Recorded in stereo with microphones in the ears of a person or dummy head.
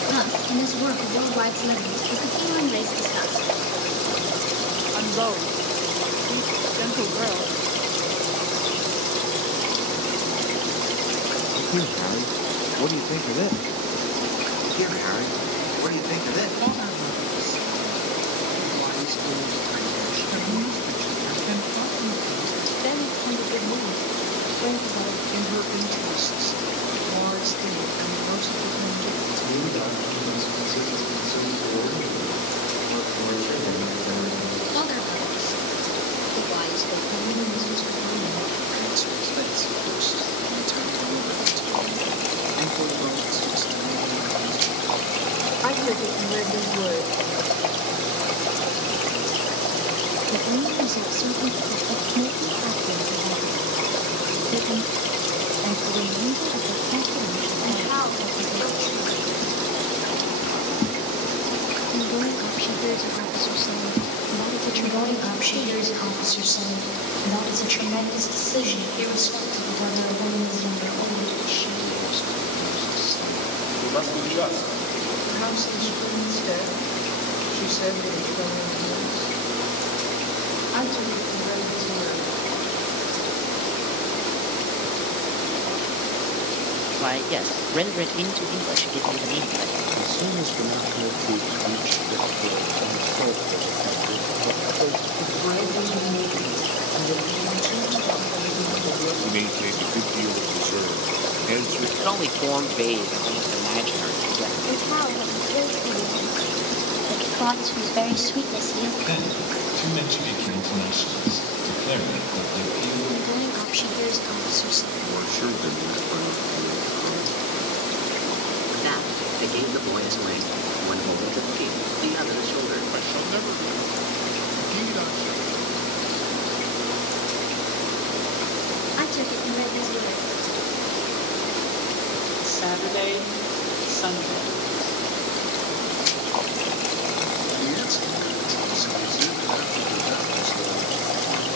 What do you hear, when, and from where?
0.1 s a woman speaking: 65° left (ahead or behind), 3 m; by 3.5 s 40° left (ahead or behind), 4 m
4.9 s a woman speaking: 20° right (ahead or behind), 0.6 m
11.6 s a man speaking: 40° left (ahead or behind), 0.7 m
14.6 s a man speaking: 85° left, 4 m
16.6 s a woman speaking: 60° right (ahead or behind), 2 m
22.8 s a woman speaking: 50° left (ahead or behind), 1.0 m
25.3 s a woman speaking: 60° right (ahead or behind), 1.9 m
29.3 s a man speaking: 80° left, 5 m
33.1 s a man speaking: 85° left, 6.5 m
34.7 s a woman speaking: 55° left (ahead or behind), 2.5 m
37.1 s a woman speaking: 85° left, 6 m
38.7 s a man speaking: 75° right (ahead or behind), 2.5 m
45.6 s a woman speaking: 15° left (ahead or behind), 3 m
50.3 s a woman speaking: 75° right (ahead or behind), 2.5 m
51.9 s a woman speaking: 35° right (ahead or behind), 0.6 m
57.6 s a woman speaking: 70° left (ahead or behind), 3.5 m
61.9 s a woman speaking: 55° left (ahead or behind), 0.9 m
64.7 s a woman speaking: 65° left (ahead or behind), 8 m
71.4 s a man speaking: 60° left (ahead or behind), 1.9 m
73.8 s a man speaking: 45° left (ahead or behind), 5.5 m
75.2 s a woman speaking: 55° left (ahead or behind), 6 m
80.7 s a woman speaking: 70° left (ahead or behind), 7.5 m
87.0 s a man speaking: 10° right (ahead or behind), 0.7 m
90.0 s a man speaking: 60° right (ahead or behind), 1.4 m
95.2 s a woman speaking: 60° left (ahead or behind), 5.5 m
99.2 s a man speaking: 45° right (ahead or behind), 0.7 m
102.0 s a man speaking: centre (ahead or behind), 0.9 m
104.7 s a woman speaking: 40° left (ahead or behind), 1.0 m
107.1 s a woman speaking: centre (ahead or behind), 2 m
109.0 s a man speaking: 50° left (ahead or behind), 7 m
113.1 s a woman speaking: 80° left, 1.4 m
115.0 s a man speaking: 80° right, 1.6 m
118.7 s a man speaking: 75° right (ahead or behind), 3.5 m
122.9 s a man speaking: 60° right (ahead or behind), 0.7 m
129.0 s a woman speaking: 55° left (ahead or behind), 4 m
132.4 s a woman speaking: 30° left (ahead or behind), 4 m
137.5 s a man speaking: 80° left, 2.5 m